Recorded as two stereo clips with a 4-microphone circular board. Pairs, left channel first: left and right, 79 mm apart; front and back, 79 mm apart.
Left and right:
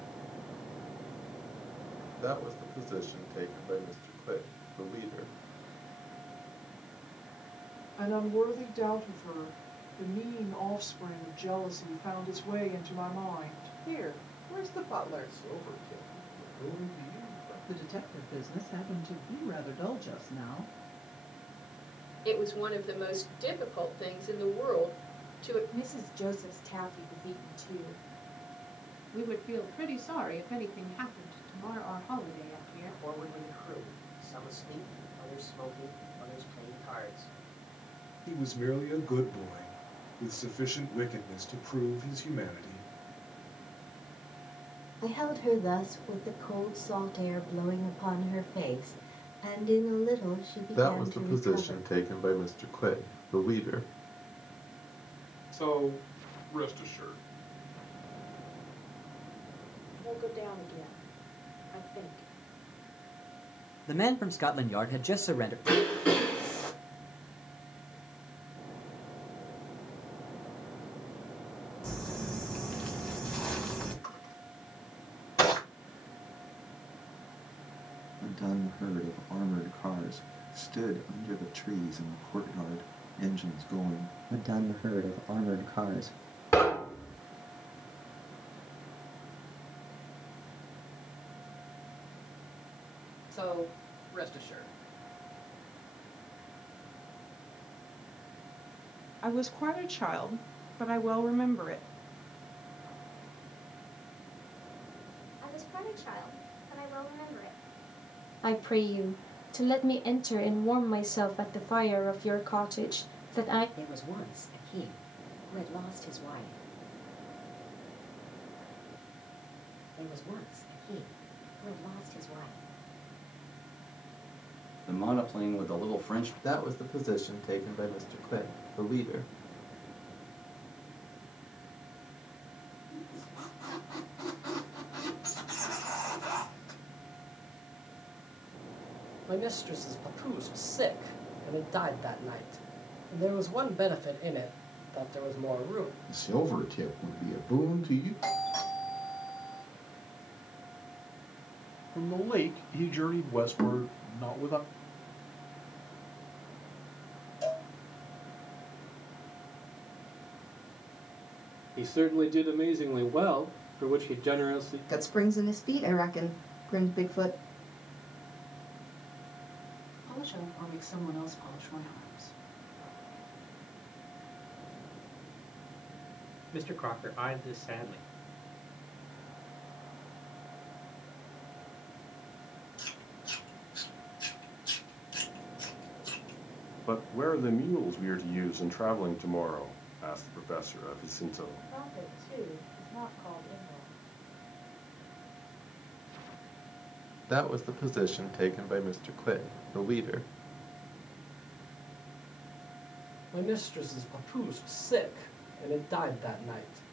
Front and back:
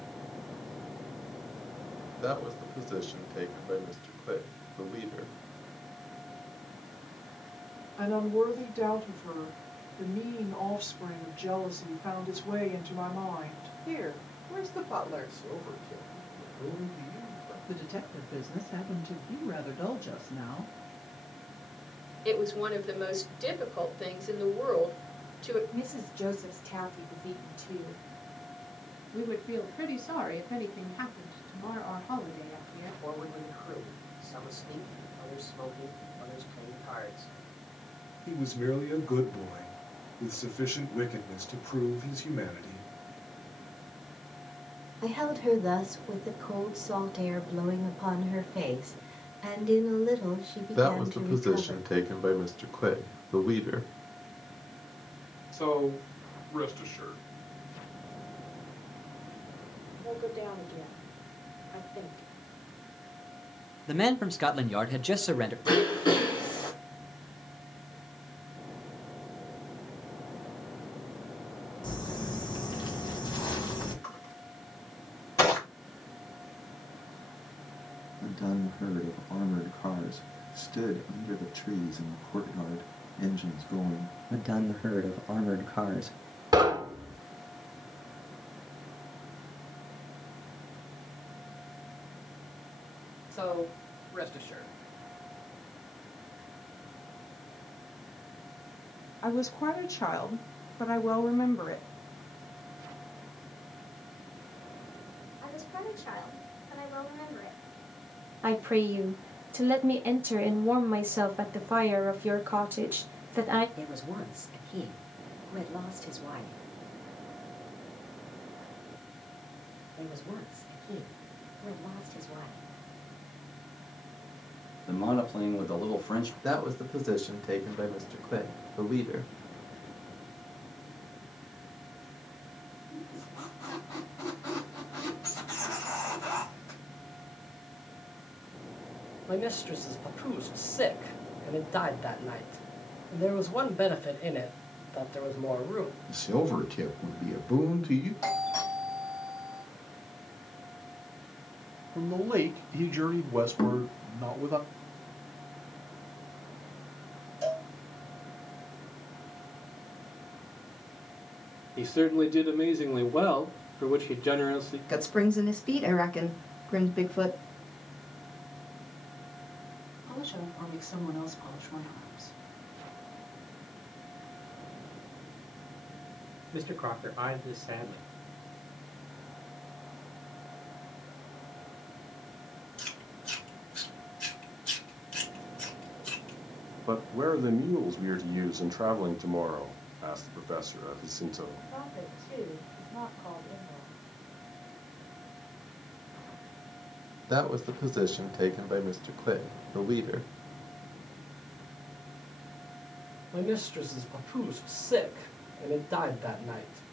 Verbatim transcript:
That was the position taken by Mister Click, the leader. An unworthy doubt of her, the mean offspring of jealousy, found its way into my mind. Here, where's the butler? The detective business happened to be rather dull just now. It was one of the most difficult things in the world to... Missus Joseph's taffy was eaten too. We would feel pretty sorry if anything happened to mar our holiday up here. Or would we crew? Some asleep, others smoking, others playing cards. He was merely a good boy, with sufficient wickedness to prove his humanity. I held her thus with the cold salt air blowing upon her face, and in a little she began to recover. That was the position taken by Mister Click, the leader. So, rest assured. We'll go down again, I think. The man from Scotland Yard had just surrendered. Herd of armored cars stood under the trees in the courtyard, engines going. A dun herd of armored cars. So, rest assured. I was quite a child, but I well remember it. I was quite a child, but I well remember it. I pray you to let me enter and warm myself at the fire of your cottage, that I... There was once a king who had lost his wife. There was once a king who had lost his wife. The monoplane with a little French... That was the position taken by Mister Click, the leader. My mistress's papoose was sick, and it died that night. And there was one benefit in it, that there was more room. A silver tip would be a boon to you. From the lake, he journeyed westward, not without... He certainly did amazingly well, for which he generously... Got springs in his feet, I reckon, grinned Bigfoot. Polish up or make someone else polish my arms. Mister Crocker eyed this sadly. But where are the mules we are to use in traveling tomorrow? Asked the professor of Jacinto. The prophet, too, is not called inland. That was the position taken by Mister Click, the leader. My mistress's papoose was sick, and it died that night.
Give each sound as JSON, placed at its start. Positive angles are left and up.
{"t": 2.2, "sound": "a man speaking", "azimuth_deg": -95, "distance_m": 1.0}
{"t": 8.0, "sound": "a woman speaking", "azimuth_deg": 60, "distance_m": 3.0}
{"t": 13.9, "sound": "a woman speaking", "azimuth_deg": 70, "distance_m": 1.8}
{"t": 15.2, "sound": "a man speaking", "azimuth_deg": 75, "distance_m": 2.0}
{"t": 17.7, "sound": "a woman speaking", "azimuth_deg": 55, "distance_m": 1.0}
{"t": 22.2, "sound": "a woman speaking", "azimuth_deg": 85, "distance_m": 1.9}
{"t": 25.7, "sound": "a woman speaking", "azimuth_deg": 60, "distance_m": 2.5}
{"t": 29.1, "sound": "a woman speaking", "azimuth_deg": 20, "distance_m": 2.5}
{"t": 33.0, "sound": "a man speaking", "azimuth_deg": 40, "distance_m": 4.0}
{"t": 38.3, "sound": "a man speaking", "azimuth_deg": 55, "distance_m": 2.0}
{"t": 45.0, "sound": "a woman speaking", "azimuth_deg": 95, "distance_m": 1.6}
{"t": 50.8, "sound": "a man speaking", "azimuth_deg": 90, "distance_m": 0.8}
{"t": 55.5, "sound": "a man speaking", "azimuth_deg": 40, "distance_m": 4.0}
{"t": 60.0, "sound": "a woman speaking", "azimuth_deg": 40, "distance_m": 4.5}
{"t": 63.9, "sound": "a man speaking", "azimuth_deg": 85, "distance_m": 0.6}
{"t": 65.7, "sound": "throat clearing", "azimuth_deg": 20, "distance_m": 2.0}
{"t": 71.8, "sound": "crumpling", "azimuth_deg": 15, "distance_m": 1.7}
{"t": 74.0, "sound": "crushing", "azimuth_deg": 45, "distance_m": 4.0}
{"t": 78.2, "sound": "a man speaking", "azimuth_deg": 5, "distance_m": 1.6}
{"t": 84.3, "sound": "a man speaking", "azimuth_deg": -100, "distance_m": 0.8}
{"t": 86.5, "sound": "knocking", "azimuth_deg": 145, "distance_m": 1.1}
{"t": 93.3, "sound": "a man speaking", "azimuth_deg": 60, "distance_m": 1.8}
{"t": 99.2, "sound": "a woman speaking", "azimuth_deg": 5, "distance_m": 0.8}
{"t": 105.4, "sound": "a woman speaking", "azimuth_deg": 45, "distance_m": 3.0}
{"t": 108.4, "sound": "a woman speaking", "azimuth_deg": 115, "distance_m": 1.2}
{"t": 113.8, "sound": "a woman speaking", "azimuth_deg": 95, "distance_m": 1.4}
{"t": 120.0, "sound": "a woman speaking", "azimuth_deg": 50, "distance_m": 4.0}
{"t": 124.9, "sound": "a man speaking", "azimuth_deg": 20, "distance_m": 2.0}
{"t": 126.4, "sound": "a man speaking", "azimuth_deg": 85, "distance_m": 1.1}
{"t": 132.9, "sound": "a squeak", "azimuth_deg": 50, "distance_m": 2.5}
{"t": 139.3, "sound": "a man speaking", "azimuth_deg": -60, "distance_m": 1.1}
{"t": 146.1, "sound": "a man speaking", "azimuth_deg": 80, "distance_m": 1.4}
{"t": 148.2, "sound": "a doorbell", "azimuth_deg": 45, "distance_m": 2.0}
{"t": 151.9, "sound": "a man speaking", "azimuth_deg": 135, "distance_m": 0.8}
{"t": 153.6, "sound": "knocking", "azimuth_deg": 0, "distance_m": 1.1}
{"t": 157.4, "sound": "a cowbell", "azimuth_deg": 50, "distance_m": 4.0}
{"t": 161.8, "sound": "a man speaking", "azimuth_deg": -55, "distance_m": 0.8}
{"t": 164.9, "sound": "a woman speaking", "azimuth_deg": 70, "distance_m": 1.0}
{"t": 170.1, "sound": "a woman speaking", "azimuth_deg": 40, "distance_m": 4.0}
{"t": 176.5, "sound": "a man speaking", "azimuth_deg": 155, "distance_m": 1.3}
{"t": 182.8, "sound": "chewing", "azimuth_deg": 75, "distance_m": 2.0}
{"t": 186.9, "sound": "a man speaking", "azimuth_deg": 145, "distance_m": 0.7}
{"t": 191.7, "sound": "a woman speaking", "azimuth_deg": 50, "distance_m": 4.0}
{"t": 197.3, "sound": "a man speaking", "azimuth_deg": -165, "distance_m": 0.8}
{"t": 203.3, "sound": "a man speaking", "azimuth_deg": 100, "distance_m": 1.6}